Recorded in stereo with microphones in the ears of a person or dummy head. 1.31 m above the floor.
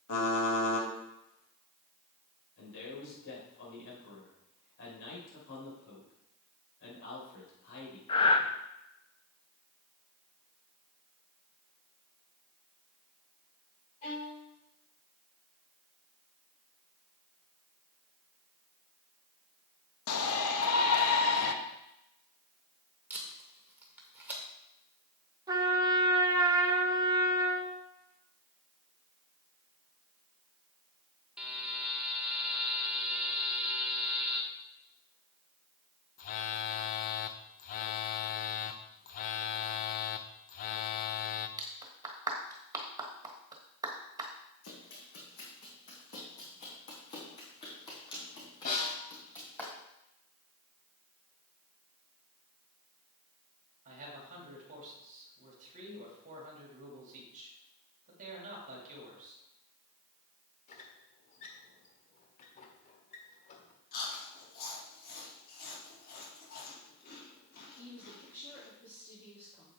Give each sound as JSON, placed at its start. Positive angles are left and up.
{"t": 0.1, "sound": "typing on a keyboard", "side_deg": 75, "distance_m": 2.5}
{"t": 2.6, "sound": "a man speaking", "side_deg": 75, "distance_m": 5.0}
{"t": 8.1, "sound": "breathing", "side_deg": 30, "distance_m": 0.7}
{"t": 14.0, "sound": "a violin", "side_deg": 45, "distance_m": 5.5}
{"t": 20.1, "sound": "a shout", "side_deg": 85, "distance_m": 1.4}
{"t": 23.1, "sound": "tape being pulled", "side_deg": -10, "distance_m": 2.0}
{"t": 25.5, "sound": "a trumpet", "side_deg": -15, "distance_m": 0.9}
{"t": 31.4, "sound": "a buzzer", "side_deg": -5, "distance_m": 1.7}
{"t": 36.2, "sound": "a phone buzzing", "side_deg": 45, "distance_m": 0.5}
{"t": 41.6, "sound": "a clap", "side_deg": -20, "distance_m": 1.3}
{"t": 44.6, "sound": "running footsteps", "side_deg": 55, "distance_m": 3.5}
{"t": 48.6, "sound": "a snare drum", "side_deg": 50, "distance_m": 3.5}
{"t": 53.9, "sound": "a man speaking", "side_deg": -40, "distance_m": 2.5}
{"t": 60.7, "sound": "a squeak", "side_deg": 40, "distance_m": 1.3}
{"t": 63.9, "sound": "chewing", "side_deg": 50, "distance_m": 3.0}
{"t": 67.8, "sound": "a woman speaking", "side_deg": 15, "distance_m": 3.0}